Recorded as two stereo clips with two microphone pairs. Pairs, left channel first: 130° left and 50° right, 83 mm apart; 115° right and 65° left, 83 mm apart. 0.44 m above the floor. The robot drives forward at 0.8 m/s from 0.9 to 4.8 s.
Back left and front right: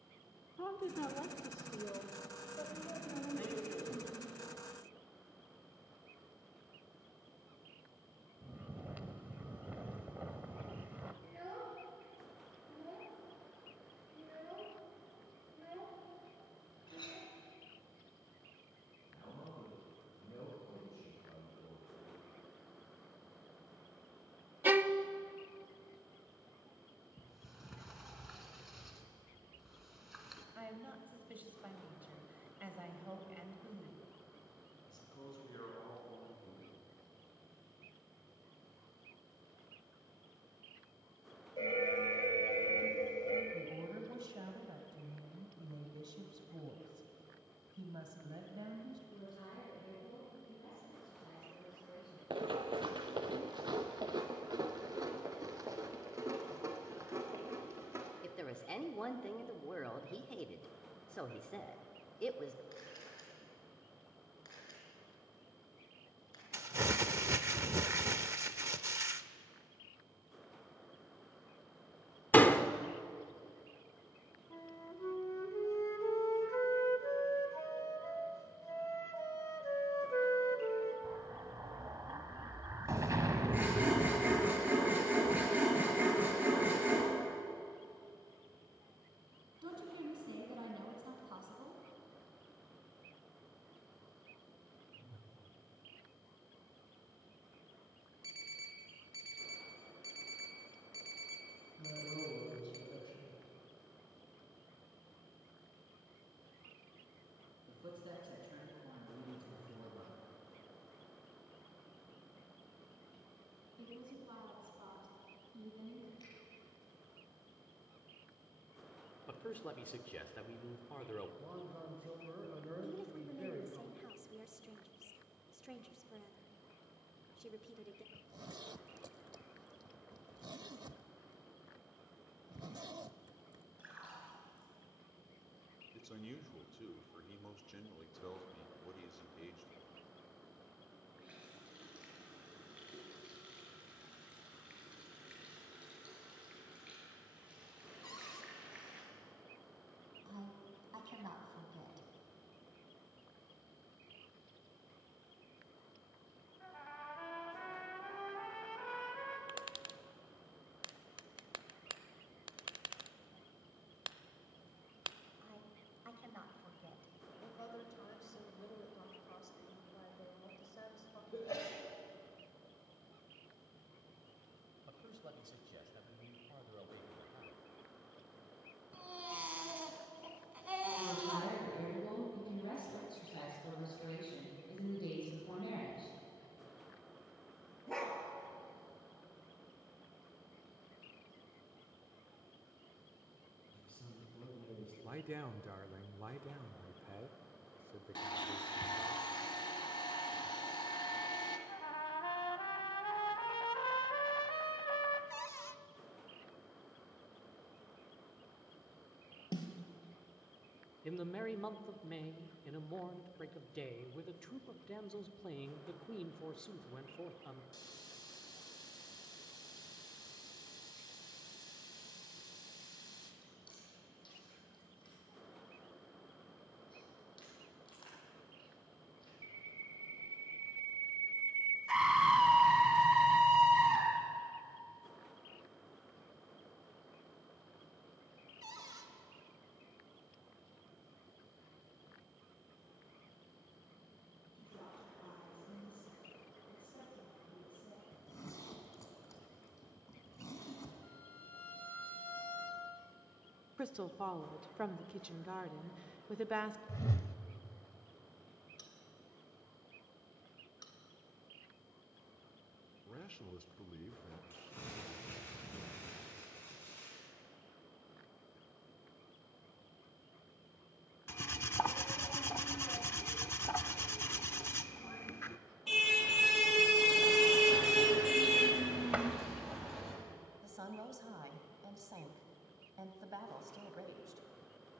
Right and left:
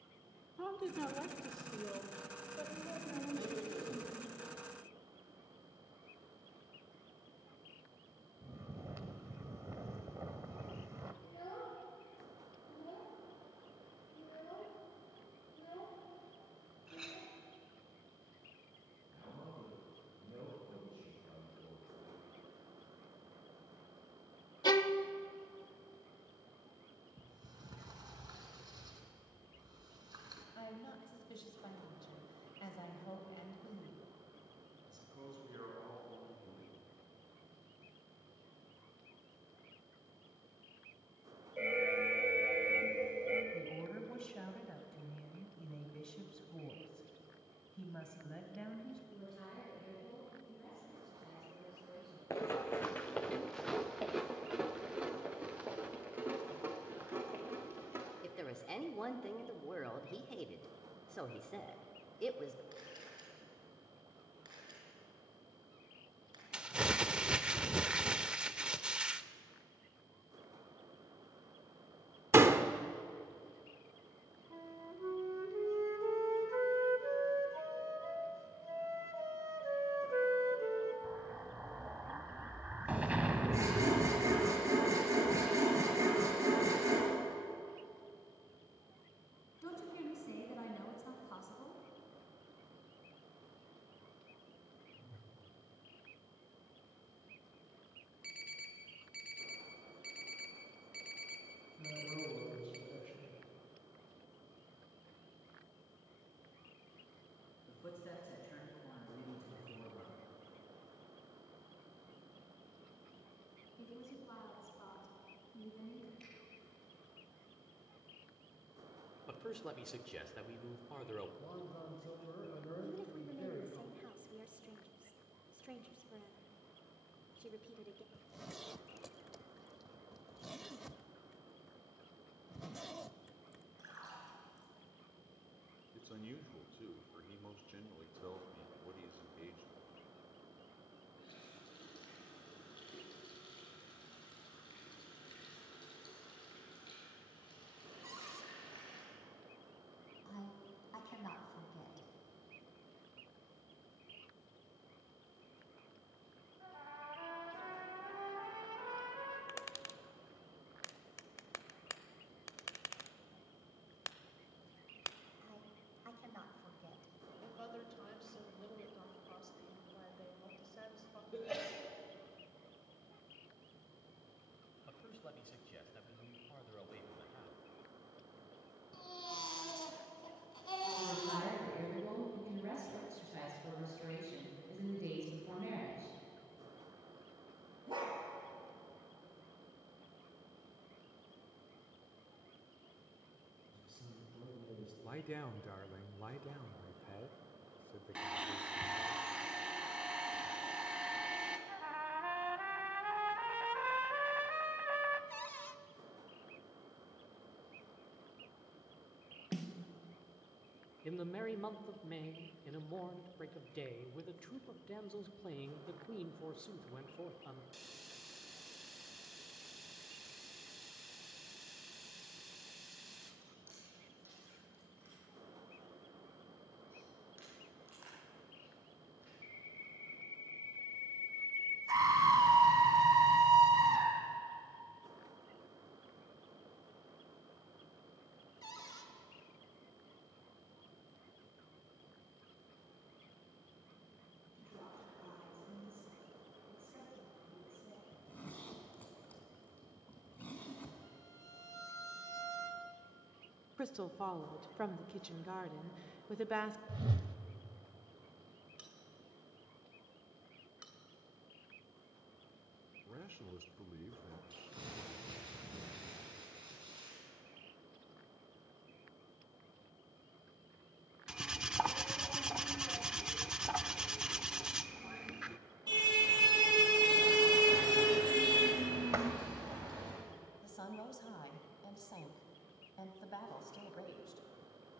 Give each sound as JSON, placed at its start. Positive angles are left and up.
{"t": 0.6, "sound": "a woman speaking", "azimuth_deg": 145, "distance_m": 0.9}
{"t": 3.3, "sound": "a blender", "azimuth_deg": 60, "distance_m": 2.5}
{"t": 8.4, "sound": "snoring", "azimuth_deg": 15, "distance_m": 1.0}
{"t": 11.2, "sound": "a child speaking", "azimuth_deg": -130, "distance_m": 5.0}
{"t": 16.9, "sound": "a clink", "azimuth_deg": 150, "distance_m": 4.0}
{"t": 19.1, "sound": "a man speaking", "azimuth_deg": 90, "distance_m": 8.5}
{"t": 24.6, "sound": "a violin", "azimuth_deg": -110, "distance_m": 0.7}
{"t": 27.2, "sound": "a sliding door", "azimuth_deg": 35, "distance_m": 2.5}
{"t": 30.6, "sound": "a woman speaking", "azimuth_deg": -120, "distance_m": 2.5}
{"t": 34.9, "sound": "a man speaking", "azimuth_deg": 100, "distance_m": 5.0}
{"t": 41.6, "sound": "an alarm", "azimuth_deg": 140, "distance_m": 1.9}
{"t": 43.5, "sound": "a woman speaking", "azimuth_deg": -35, "distance_m": 2.0}
{"t": 49.1, "sound": "a woman speaking", "azimuth_deg": 170, "distance_m": 6.5}
{"t": 52.3, "sound": "running footsteps", "azimuth_deg": -60, "distance_m": 1.7}
{"t": 58.2, "sound": "a woman speaking", "azimuth_deg": 180, "distance_m": 1.0}
{"t": 62.7, "sound": "a camera shutter", "azimuth_deg": 95, "distance_m": 4.5}
{"t": 66.5, "sound": "crumpling", "azimuth_deg": -5, "distance_m": 0.7}
{"t": 72.3, "sound": "a door slam", "azimuth_deg": 80, "distance_m": 0.8}
{"t": 74.5, "sound": "a flute", "azimuth_deg": 95, "distance_m": 1.7}
{"t": 81.0, "sound": "an explosion", "azimuth_deg": -5, "distance_m": 1.7}
{"t": 83.5, "sound": "sawing", "azimuth_deg": 20, "distance_m": 5.5}
{"t": 89.6, "sound": "a woman speaking", "azimuth_deg": -65, "distance_m": 3.5}
{"t": 94.9, "sound": "a whoosh", "azimuth_deg": -60, "distance_m": 4.0}
{"t": 98.2, "sound": "an alarm", "azimuth_deg": -10, "distance_m": 2.5}
{"t": 101.8, "sound": "a man speaking", "azimuth_deg": 140, "distance_m": 4.5}
{"t": 107.7, "sound": "a man speaking", "azimuth_deg": -60, "distance_m": 5.0}
{"t": 113.8, "sound": "a woman speaking", "azimuth_deg": -60, "distance_m": 5.0}
{"t": 116.2, "sound": "a finger snap", "azimuth_deg": 165, "distance_m": 8.5}
{"t": 119.3, "sound": "a man speaking", "azimuth_deg": 170, "distance_m": 1.3}
{"t": 121.4, "sound": "a man speaking", "azimuth_deg": -115, "distance_m": 2.0}
{"t": 122.8, "sound": "a woman speaking", "azimuth_deg": 25, "distance_m": 1.1}
{"t": 128.1, "sound": "a zipper", "azimuth_deg": -20, "distance_m": 0.5}
{"t": 133.8, "sound": "a splash", "azimuth_deg": 25, "distance_m": 6.5}
{"t": 135.9, "sound": "a man speaking", "azimuth_deg": 30, "distance_m": 1.1}
{"t": 141.2, "sound": "a running tap", "azimuth_deg": -125, "distance_m": 5.0}
{"t": 148.0, "sound": "a cupboard door", "azimuth_deg": 110, "distance_m": 1.6}
{"t": 150.2, "sound": "a woman speaking", "azimuth_deg": -75, "distance_m": 3.5}
{"t": 156.6, "sound": "a trumpet", "azimuth_deg": 50, "distance_m": 2.5}
{"t": 159.5, "sound": "tapping", "azimuth_deg": -60, "distance_m": 0.6}
{"t": 165.4, "sound": "a woman speaking", "azimuth_deg": 15, "distance_m": 2.0}
{"t": 167.4, "sound": "a woman speaking", "azimuth_deg": 165, "distance_m": 2.5}
{"t": 171.3, "sound": "a sneeze", "azimuth_deg": 160, "distance_m": 2.0}
{"t": 174.9, "sound": "a man speaking", "azimuth_deg": -40, "distance_m": 2.0}
{"t": 178.9, "sound": "a baby crying", "azimuth_deg": -120, "distance_m": 2.0}
{"t": 181.0, "sound": "a woman speaking", "azimuth_deg": 120, "distance_m": 8.5}
{"t": 187.9, "sound": "a dog barking", "azimuth_deg": 45, "distance_m": 4.0}
{"t": 193.7, "sound": "a man speaking", "azimuth_deg": 55, "distance_m": 4.5}
{"t": 195.0, "sound": "a man speaking", "azimuth_deg": -70, "distance_m": 0.8}
{"t": 198.2, "sound": "a blender", "azimuth_deg": 145, "distance_m": 1.6}
{"t": 201.7, "sound": "a trumpet", "azimuth_deg": 130, "distance_m": 0.9}
{"t": 205.3, "sound": "a cupboard door", "azimuth_deg": 180, "distance_m": 0.6}
{"t": 209.5, "sound": "a snare drum", "azimuth_deg": 160, "distance_m": 2.0}
{"t": 211.0, "sound": "a man speaking", "azimuth_deg": -170, "distance_m": 0.9}
{"t": 217.7, "sound": "frying", "azimuth_deg": 155, "distance_m": 2.5}
{"t": 223.4, "sound": "chewing", "azimuth_deg": 130, "distance_m": 5.5}
{"t": 229.4, "sound": "a bird", "azimuth_deg": -80, "distance_m": 1.2}
{"t": 231.9, "sound": "a scream", "azimuth_deg": 30, "distance_m": 3.0}
{"t": 238.6, "sound": "a cupboard door", "azimuth_deg": -80, "distance_m": 1.8}
{"t": 244.6, "sound": "a woman speaking", "azimuth_deg": 130, "distance_m": 9.0}
{"t": 248.1, "sound": "a zipper", "azimuth_deg": 180, "distance_m": 2.5}
{"t": 251.0, "sound": "a violin", "azimuth_deg": -160, "distance_m": 2.0}
{"t": 253.8, "sound": "a woman speaking", "azimuth_deg": 5, "distance_m": 0.8}
{"t": 256.9, "sound": "a whoosh", "azimuth_deg": 85, "distance_m": 0.8}
{"t": 258.8, "sound": "a bell", "azimuth_deg": 140, "distance_m": 2.5}
{"t": 263.1, "sound": "a man speaking", "azimuth_deg": 70, "distance_m": 0.9}
{"t": 264.5, "sound": "crumpling", "azimuth_deg": 65, "distance_m": 5.0}
{"t": 271.3, "sound": "cutlery clinking", "azimuth_deg": 135, "distance_m": 0.6}
{"t": 275.9, "sound": "a car horn", "azimuth_deg": 35, "distance_m": 7.0}
{"t": 279.1, "sound": "a door slam", "azimuth_deg": 20, "distance_m": 1.4}
{"t": 280.6, "sound": "a woman speaking", "azimuth_deg": -85, "distance_m": 2.0}